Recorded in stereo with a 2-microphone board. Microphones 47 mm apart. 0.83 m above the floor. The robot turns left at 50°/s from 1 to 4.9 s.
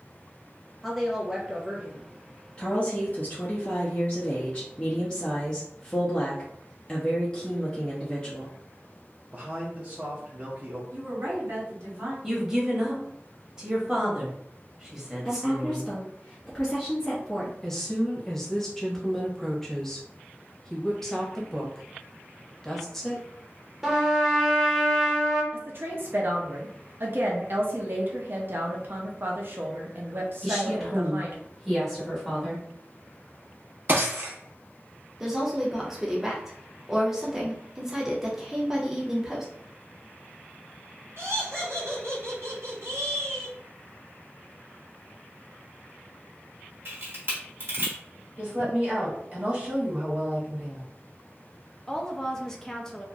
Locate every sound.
0.8 s a woman speaking: straight ahead, 0.9 m; by 2.5 s 75° right, 0.9 m
2.6 s a woman speaking: 140° left, 0.7 m; by 8.5 s 25° left, 0.7 m
9.3 s a man speaking: 30° right (ahead or behind), 0.6 m
10.9 s a woman speaking: 65° right (ahead or behind), 1.6 m
12.2 s a woman speaking: 15° right (ahead or behind), 1.0 m
15.2 s a woman speaking: 5° left (ahead or behind), 0.8 m
17.6 s a woman speaking: 10° left (ahead or behind), 0.8 m
23.8 s a trumpet: 5° right (ahead or behind), 0.7 m
25.5 s a woman speaking: 50° right (ahead or behind), 0.6 m
30.4 s a woman speaking: centre (ahead or behind), 1.7 m
33.9 s breaking glass: 45° right (ahead or behind), 0.9 m
35.2 s a woman speaking: 10° right (ahead or behind), 0.7 m
41.2 s laughter: 65° right (ahead or behind), 1.2 m
46.9 s a camera shutter: 50° right (ahead or behind), 1.3 m
48.4 s a woman speaking: 30° right (ahead or behind), 1.1 m
51.9 s a woman speaking: 10° left (ahead or behind), 0.5 m